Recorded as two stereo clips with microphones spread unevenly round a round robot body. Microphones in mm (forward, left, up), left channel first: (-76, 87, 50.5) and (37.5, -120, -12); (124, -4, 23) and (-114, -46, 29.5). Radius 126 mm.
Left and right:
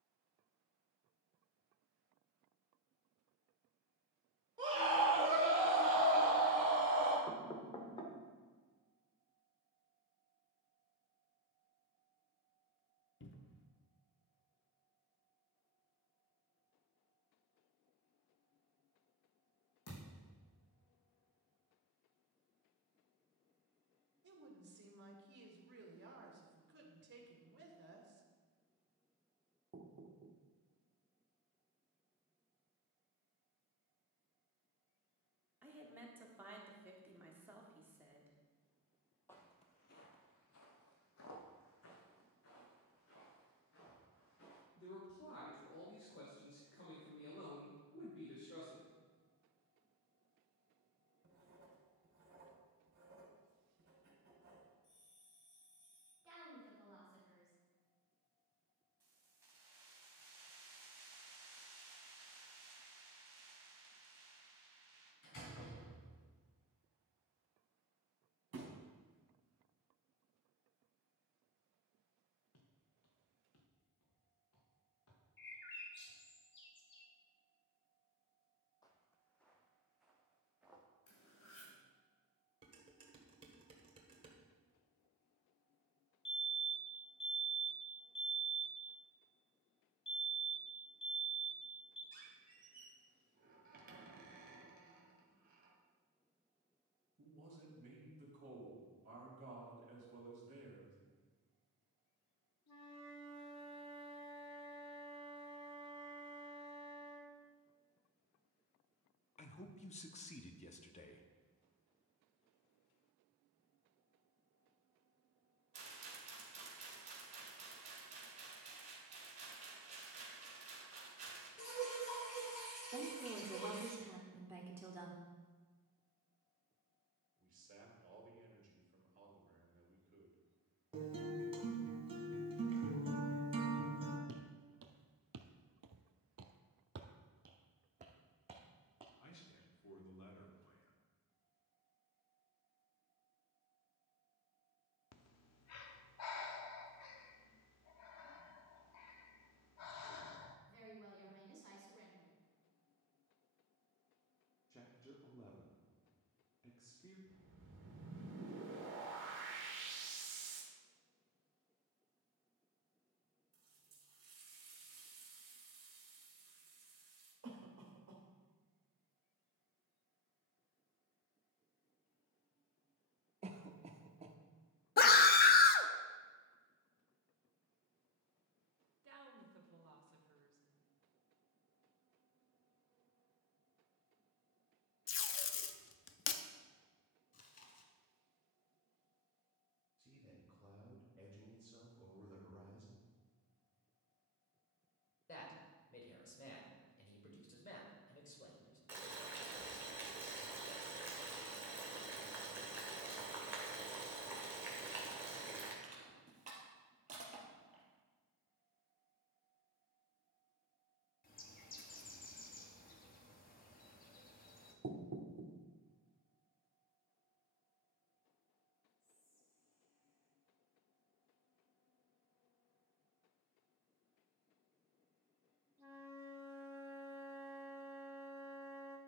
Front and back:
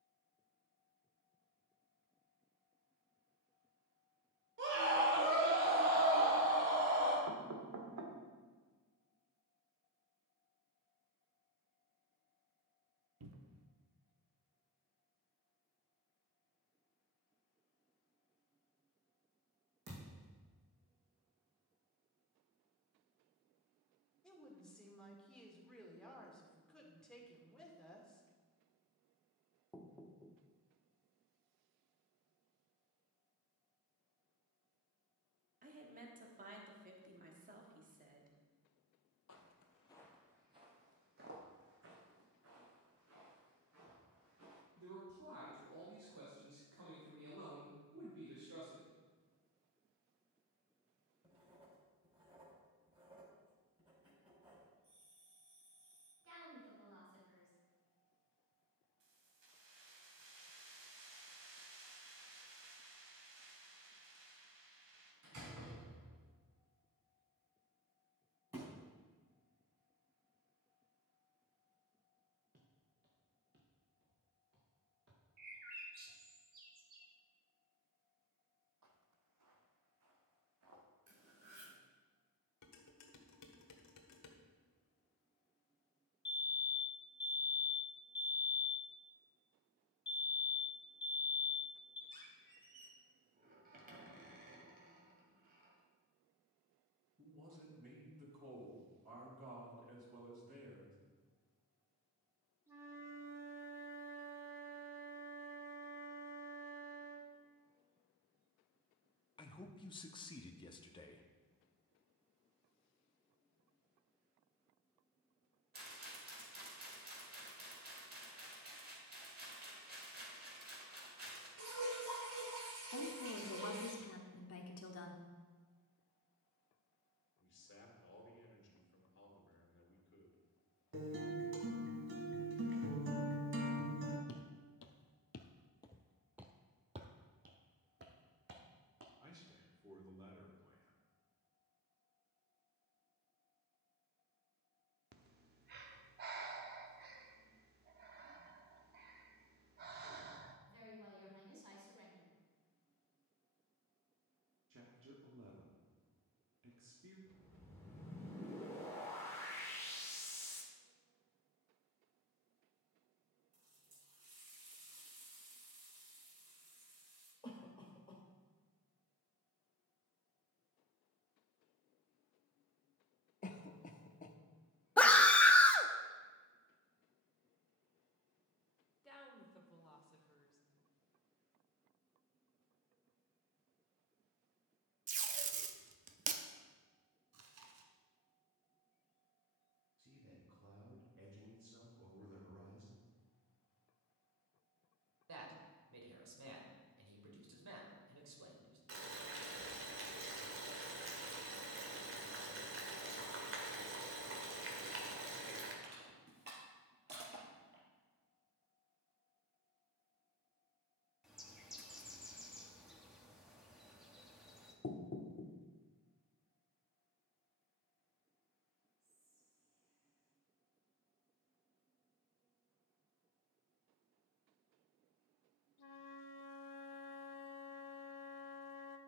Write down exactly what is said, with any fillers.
Seem like he is really ours if we couldn't take him with us. I had meant to find the fifty myself, he said. The reply to all these questions coming from me alone would be distressing. Was it made the cold, our God as well as theirs? I hope you succeeded yesterday. All three will wipe this pan and bake until done. We sapped all the energy from Aldebaran that we could. I stand for the latter plan. Very well, Your Highness, I surrender. Chapter eleven. Experience. Down with the philosophers. See that cloud edging itself over the horizon? That made Harris mad, and he produced his map and explained it.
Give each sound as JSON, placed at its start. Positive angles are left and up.
{"t": 4.6, "sound": "a scream", "azimuth_deg": -130, "distance_m": 2.5}
{"t": 7.3, "sound": "knocking", "azimuth_deg": -165, "distance_m": 1.4}
{"t": 13.2, "sound": "a cupboard door", "azimuth_deg": 165, "distance_m": 0.8}
{"t": 19.9, "sound": "a thud", "azimuth_deg": 140, "distance_m": 4.5}
{"t": 24.2, "sound": "a woman speaking", "azimuth_deg": -75, "distance_m": 2.0}
{"t": 29.7, "sound": "knocking", "azimuth_deg": -75, "distance_m": 1.1}
{"t": 35.6, "sound": "a woman speaking", "azimuth_deg": -125, "distance_m": 1.6}
{"t": 39.3, "sound": "footsteps", "azimuth_deg": 45, "distance_m": 1.2}
{"t": 44.8, "sound": "a man speaking", "azimuth_deg": 165, "distance_m": 2.5}
{"t": 51.2, "sound": "writing", "azimuth_deg": -100, "distance_m": 4.0}
{"t": 54.8, "sound": "a bell", "azimuth_deg": 120, "distance_m": 5.0}
{"t": 56.2, "sound": "a woman speaking", "azimuth_deg": -145, "distance_m": 4.5}
{"t": 59.0, "sound": "keys jangling", "azimuth_deg": -140, "distance_m": 2.5}
{"t": 65.2, "sound": "a door slam", "azimuth_deg": 155, "distance_m": 4.0}
{"t": 68.5, "sound": "a thud", "azimuth_deg": -95, "distance_m": 4.0}
{"t": 72.5, "sound": "footsteps", "azimuth_deg": 130, "distance_m": 2.5}
{"t": 75.4, "sound": "a bird", "azimuth_deg": 155, "distance_m": 1.4}
{"t": 78.8, "sound": "footsteps", "azimuth_deg": -175, "distance_m": 1.3}
{"t": 81.1, "sound": "cutlery clinking", "azimuth_deg": 130, "distance_m": 5.0}
{"t": 82.6, "sound": "dishes clattering", "azimuth_deg": 5, "distance_m": 1.3}
{"t": 86.2, "sound": "a fire alarm", "azimuth_deg": 45, "distance_m": 2.0}
{"t": 92.1, "sound": "a squeak", "azimuth_deg": -115, "distance_m": 2.0}
{"t": 97.2, "sound": "a man speaking", "azimuth_deg": -115, "distance_m": 4.0}
{"t": 102.7, "sound": "a flute", "azimuth_deg": 110, "distance_m": 1.7}
{"t": 109.4, "sound": "a man speaking", "azimuth_deg": 55, "distance_m": 0.7}
{"t": 115.7, "sound": "a rattle", "azimuth_deg": -120, "distance_m": 4.5}
{"t": 121.6, "sound": "dripping", "azimuth_deg": 180, "distance_m": 4.0}
{"t": 122.9, "sound": "a woman speaking", "azimuth_deg": 10, "distance_m": 1.1}
{"t": 127.4, "sound": "a man speaking", "azimuth_deg": -20, "distance_m": 2.5}
{"t": 130.9, "sound": "a guitar", "azimuth_deg": -130, "distance_m": 1.8}
{"t": 134.3, "sound": "footsteps", "azimuth_deg": -5, "distance_m": 1.2}
{"t": 139.2, "sound": "a man speaking", "azimuth_deg": 115, "distance_m": 1.9}
{"t": 145.1, "sound": "breathing", "azimuth_deg": 140, "distance_m": 0.8}
{"t": 150.7, "sound": "a woman speaking", "azimuth_deg": -100, "distance_m": 4.5}
{"t": 154.7, "sound": "a man speaking", "azimuth_deg": -155, "distance_m": 1.4}
{"t": 157.3, "sound": "a whoosh", "azimuth_deg": -70, "distance_m": 1.9}
{"t": 163.5, "sound": "a running tap", "azimuth_deg": -115, "distance_m": 4.0}
{"t": 167.4, "sound": "a cough", "azimuth_deg": -60, "distance_m": 2.5}
{"t": 173.4, "sound": "a cough", "azimuth_deg": -30, "distance_m": 0.9}
{"t": 175.0, "sound": "a scream", "azimuth_deg": 85, "distance_m": 0.6}
{"t": 179.0, "sound": "a woman speaking", "azimuth_deg": -80, "distance_m": 1.9}
{"t": 185.1, "sound": "tape being pulled", "azimuth_deg": 145, "distance_m": 0.7}
{"t": 187.3, "sound": "chewing", "azimuth_deg": 170, "distance_m": 1.2}
{"t": 190.0, "sound": "a man speaking", "azimuth_deg": -135, "distance_m": 3.0}
{"t": 195.3, "sound": "a man speaking", "azimuth_deg": 180, "distance_m": 2.0}
{"t": 198.9, "sound": "boiling", "azimuth_deg": -135, "distance_m": 1.9}
{"t": 205.8, "sound": "crushing", "azimuth_deg": -120, "distance_m": 3.0}
{"t": 211.2, "sound": "a bird", "azimuth_deg": 100, "distance_m": 1.1}
{"t": 214.8, "sound": "knocking", "azimuth_deg": -30, "distance_m": 1.0}
{"t": 219.0, "sound": "whispering", "azimuth_deg": 155, "distance_m": 4.0}
{"t": 225.8, "sound": "a flute", "azimuth_deg": 20, "distance_m": 0.9}